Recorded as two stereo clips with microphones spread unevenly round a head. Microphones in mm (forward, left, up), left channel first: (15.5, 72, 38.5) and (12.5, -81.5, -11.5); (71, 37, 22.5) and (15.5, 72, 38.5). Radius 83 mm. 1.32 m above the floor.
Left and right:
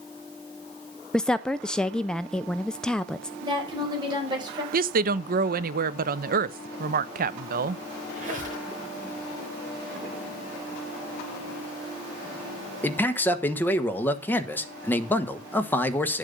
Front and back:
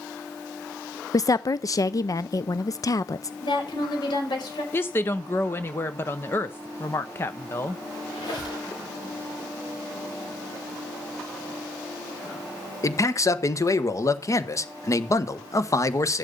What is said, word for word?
For supper, the Shaggy Man ate one of his tablets. That can only be done by stripping. Yes, they don't grow anywhere but on the Earth, remarked Captain Bill. It packs up into a roll of canvas and a bundle of five or six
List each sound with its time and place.
1.1 s a woman speaking: straight ahead, 0.5 m
3.4 s a woman speaking: 25° right, 5.5 m
4.7 s a woman speaking: 85° right, 0.7 m
8.2 s a squeak: 45° right, 5.5 m
12.8 s a man speaking: 5° left, 1.3 m